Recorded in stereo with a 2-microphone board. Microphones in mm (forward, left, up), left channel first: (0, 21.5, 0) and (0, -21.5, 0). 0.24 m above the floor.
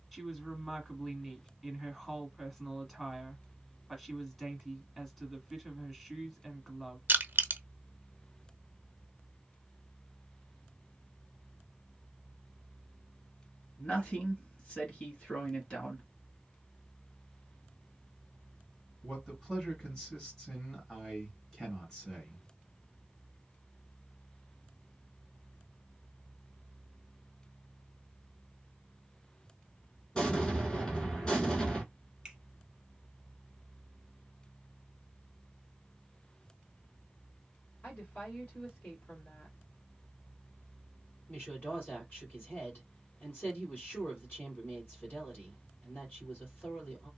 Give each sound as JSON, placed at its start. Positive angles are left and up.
{"t": 0.1, "sound": "a woman speaking", "side_deg": 5, "distance_m": 1.3}
{"t": 7.1, "sound": "crushing", "side_deg": -50, "distance_m": 0.5}
{"t": 13.8, "sound": "a man speaking", "side_deg": 25, "distance_m": 2.0}
{"t": 19.0, "sound": "a man speaking", "side_deg": 25, "distance_m": 2.0}
{"t": 30.1, "sound": "an explosion", "side_deg": 20, "distance_m": 2.0}
{"t": 32.2, "sound": "a finger snap", "side_deg": -15, "distance_m": 1.5}
{"t": 37.8, "sound": "a woman speaking", "side_deg": 35, "distance_m": 2.5}
{"t": 41.3, "sound": "a woman speaking", "side_deg": 40, "distance_m": 2.5}